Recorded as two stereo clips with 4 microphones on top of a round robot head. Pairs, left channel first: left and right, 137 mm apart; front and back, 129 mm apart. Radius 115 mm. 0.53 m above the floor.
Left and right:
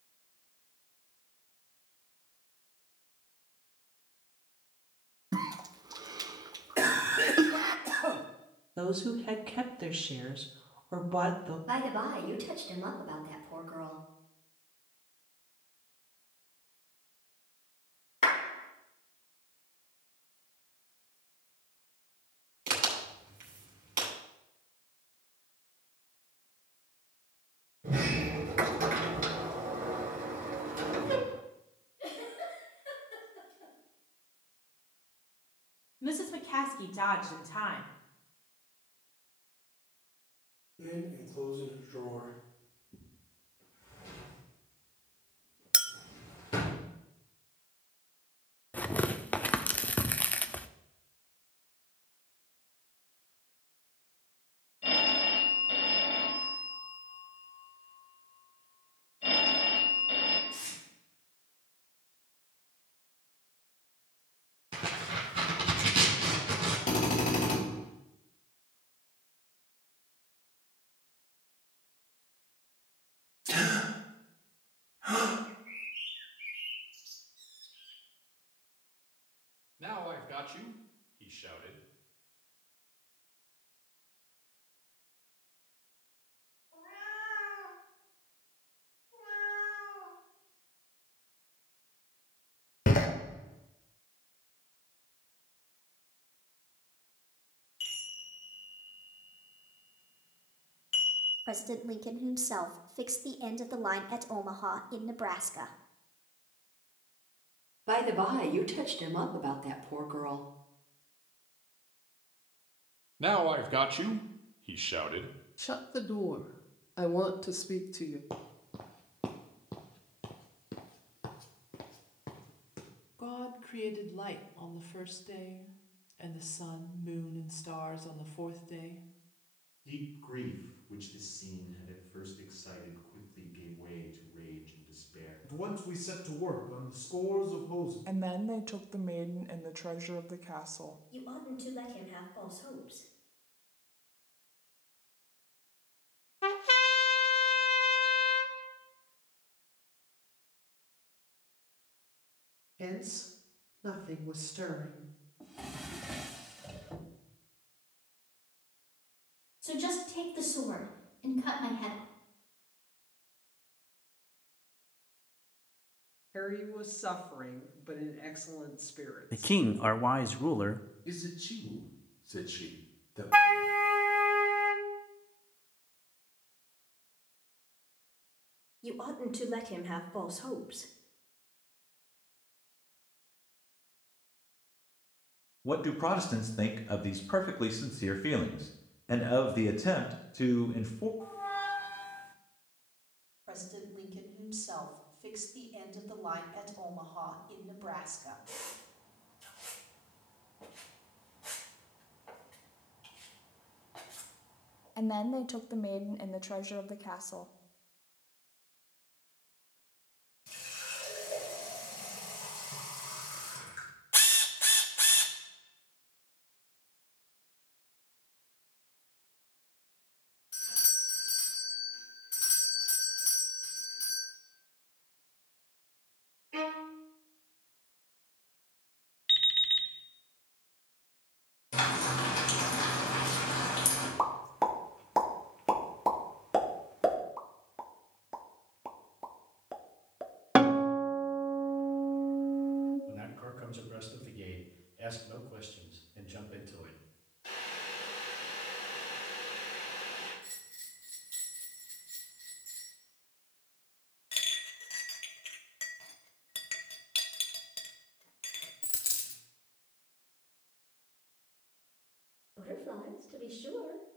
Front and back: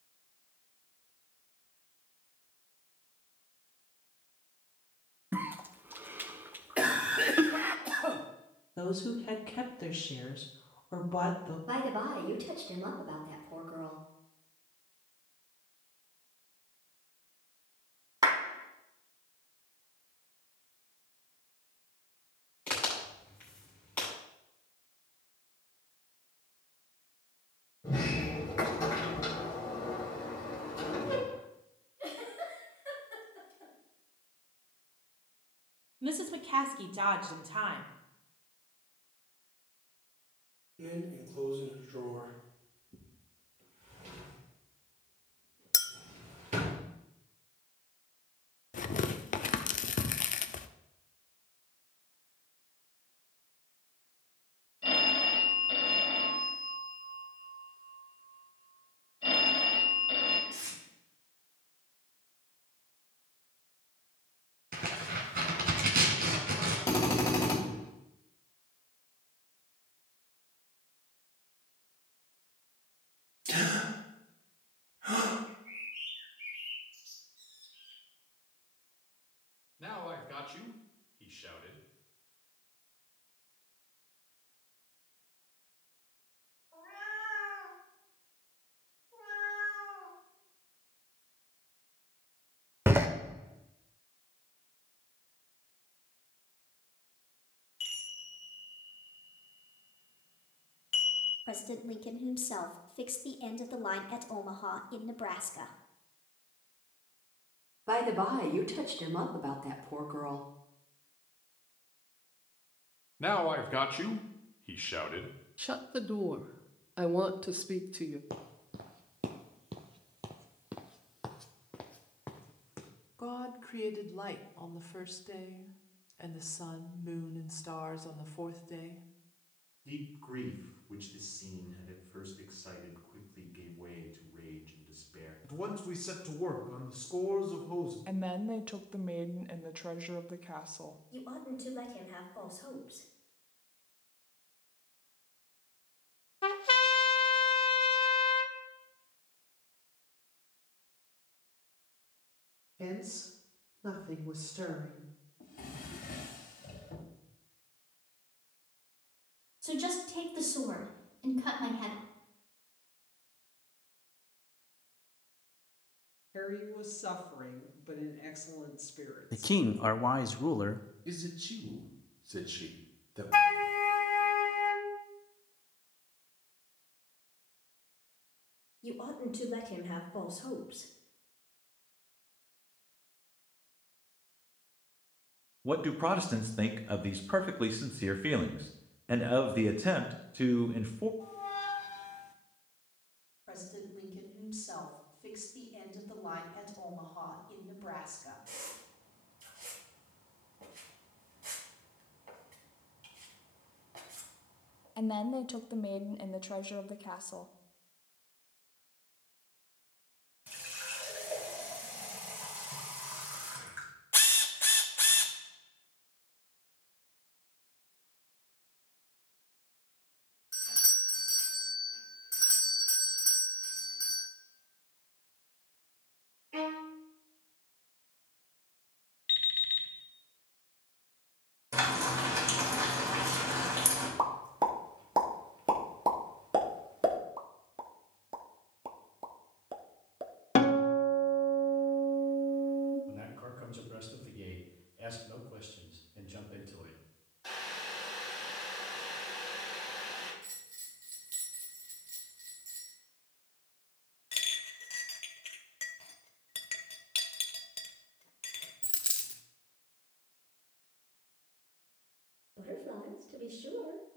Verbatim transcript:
Those who had kept their shares or bought the By the by, you touched him up about that poor girl. Missus McCaskey dodged in time. And closing a drawer. Now I've got you, he shouted. President Lincoln himself fixed the end of the line at Omaha in Nebraska. By the by, you touched him up about that poor girl. Now I've got you, he shouted. Shut the door. I want to speak to you. God created light on the first day, and the sun, moon, and stars on the fourth day. Deep grief, which this scene had at first excited, quickly gave way to rage and despair. At once we set to work on the scores of hoses. And then they took the maiden and the treasure of the castle. You oughtn't to let him have false hopes. Hence, nothing was stirring. So just take the sword and cut my head off. Harry was suffering, but in excellent spirits. The king, our wise ruler. Is it you, said she, that... You oughtn't to let him have false hopes. What do Protestants think of these perfectly sincere feelings, and of the attempt to enforce? President Lincoln himself fixed the end of the line at Omaha in Nebraska. And then they took the maiden and the treasure of the castle. Comes abreast of the gate, ask no questions, and jump into it. Butterflies, to be sure.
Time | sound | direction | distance
5.3 | a cough | 120° right | 0.7 m
6.8 | a cough | 120° right | 0.9 m
8.8 | a woman speaking | 55° right | 1.3 m
11.7 | a woman speaking | 115° right | 3 m
18.2 | a clap | 120° left | 5 m
22.7 | a crack | 80° right | 3 m
27.8 | a sliding door | 70° right | 1.7 m
32.0 | a giggle | 110° left | 5 m
36.0 | a woman speaking | 150° left | 1.6 m
40.8 | a drawer | 150° left | 4 m
45.7 | a clink | 15° right | 0.6 m
48.7 | tearing paper | 10° left | 0.7 m
54.8 | a phone ringing | 50° left | 2.5 m
60.5 | tape being pulled | 120° left | 4.5 m
64.7 | tearing paper | 150° right | 1.8 m
66.9 | a drill | 70° left | 2.5 m
73.5 | a gasp | 155° right | 3.5 m
75.5 | a bird | 135° right | 3 m
79.8 | a man speaking | 90° right | 3 m
86.7 | a cat meowing | 85° left | 6 m
92.9 | a door slam | 110° left | 1.2 m
97.8 | a chime | 45° left | 1.4 m
101.5 | a woman speaking | 30° right | 1.0 m
107.9 | a woman speaking | 110° right | 1.5 m
113.2 | a man speaking | 70° right | 1.0 m
115.6 | a woman speaking | 120° left | 0.8 m
118.3 | footsteps | 150° right | 1.1 m
123.2 | a woman speaking | 70° left | 1.3 m
129.8 | a man speaking | 110° left | 4.5 m
135.4 | a man speaking | 85° left | 1.6 m
138.1 | a woman speaking | 115° right | 0.7 m
141.1 | a woman speaking | 70° left | 3.5 m
146.4 | a trumpet | 50° left | 0.9 m
152.8 | a woman speaking | 110° right | 1.9 m
155.4 | a drawer | 5° right | 1.6 m
159.6 | a woman speaking | 125° left | 4.5 m
166.3 | a woman speaking | 10° left | 1.6 m
169.3 | a man speaking | 30° left | 0.7 m
171.1 | a man speaking | 140° left | 1.6 m
173.3 | a flute | 10° right | 1.1 m
178.8 | a woman speaking | 10° right | 2.0 m
185.7 | a man speaking | 125° left | 0.8 m
191.2 | a squeak | 15° left | 1.0 m
193.5 | a woman speaking | 50° right | 3 m
198.5 | a squeak | 175° left | 2.5 m
205.0 | a woman speaking | 35° left | 0.8 m
210.5 | a running tap | 105° left | 3 m
214.1 | a drill | 45° left | 1.1 m
220.5 | a doorbell | 120° left | 5 m
226.5 | a violin | 130° right | 2 m
229.3 | an alarm clock | straight ahead | 1.8 m
231.7 | frying | 120° left | 3 m
234.2 | a pop | 175° right | 1.3 m
237.4 | a pop | 170° right | 0.9 m
240.6 | a guitar | 15° right | 1.6 m
243.1 | a man speaking | 130° right | 3.5 m
247.4 | boiling | 95° left | 5 m
250.4 | a bell | 165° right | 1.8 m
254.3 | a clink | 45° left | 1.1 m
258.8 | a dropped coin | 85° left | 1.3 m
262.6 | a woman speaking | 175° right | 1.9 m